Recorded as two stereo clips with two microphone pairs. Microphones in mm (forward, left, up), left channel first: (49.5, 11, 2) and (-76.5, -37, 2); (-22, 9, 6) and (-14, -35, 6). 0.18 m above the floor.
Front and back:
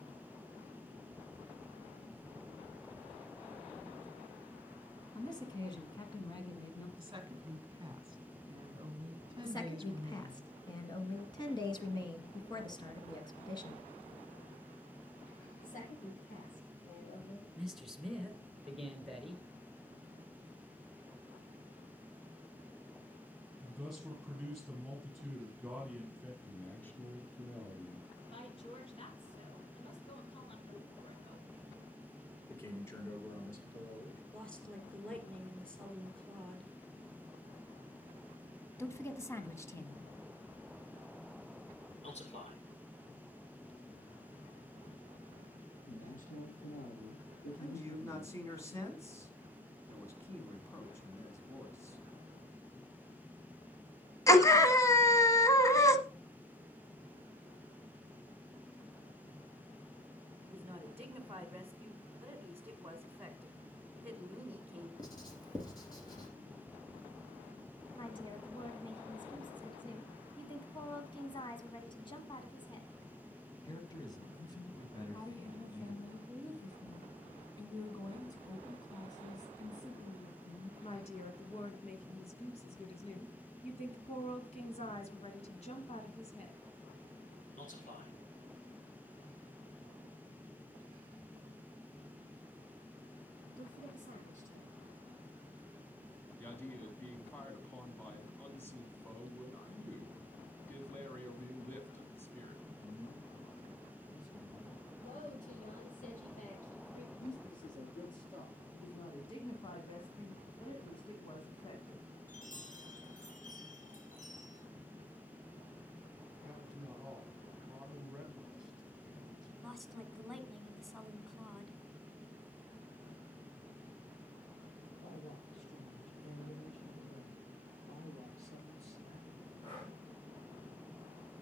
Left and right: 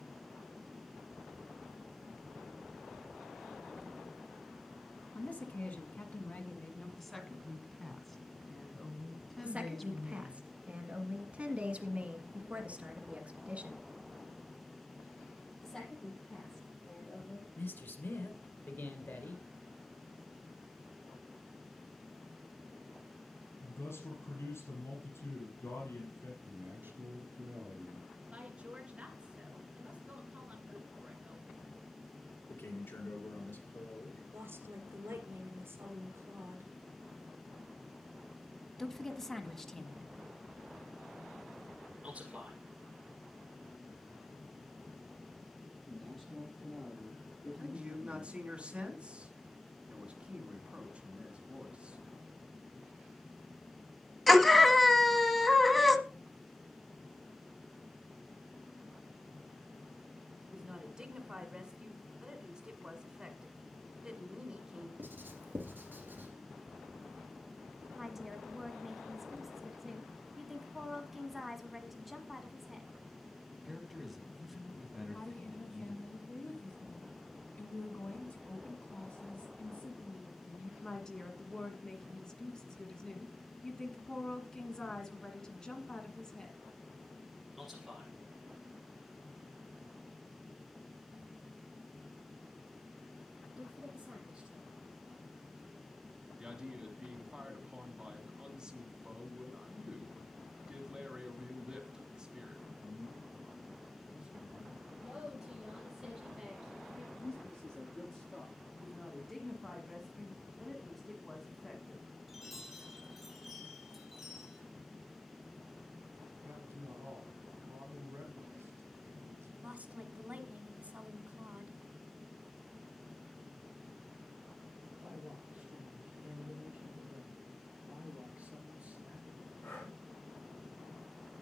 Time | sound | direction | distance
5.1 | a woman speaking | 65° left | 1.8 m
7.0 | a woman speaking | 175° right | 1.4 m
9.4 | a woman speaking | 30° right | 1.7 m
15.6 | a woman speaking | 25° left | 5 m
17.6 | a man speaking | 115° left | 1.9 m
23.6 | a man speaking | 115° left | 3 m
26.4 | a man speaking | 55° right | 3 m
28.3 | a woman speaking | 20° right | 2.5 m
32.5 | a man speaking | 90° left | 3.5 m
34.3 | a woman speaking | 65° right | 3 m
38.8 | a woman speaking | 40° left | 1.0 m
42.0 | a man speaking | 15° right | 6 m
45.9 | a man speaking | 20° left | 6 m
47.6 | a man speaking | 35° right | 2.0 m
54.3 | a scream | 20° left | 1.2 m
60.4 | a woman speaking | 110° right | 1.4 m
65.0 | writing | 40° right | 3 m
67.9 | a woman speaking | 5° left | 1.7 m
73.7 | a man speaking | 10° left | 1.3 m
75.1 | a woman speaking | 65° left | 1.9 m
80.8 | a woman speaking | 35° left | 1.8 m
87.5 | a man speaking | 10° left | 6.5 m
93.6 | a woman speaking | straight ahead | 7.5 m
96.4 | a man speaking | 35° right | 1.8 m
102.8 | a man speaking | 25° right | 1.4 m
105.0 | a woman speaking | 5° left | 5.5 m
107.2 | a man speaking | 25° left | 6 m
108.7 | a woman speaking | 15° left | 1.2 m
112.3 | a chime | 10° left | 3.5 m
116.4 | a man speaking | 80° right | 3 m
119.6 | a woman speaking | 70° right | 1.4 m
125.0 | a man speaking | 15° right | 5 m
129.6 | breathing | 75° left | 4 m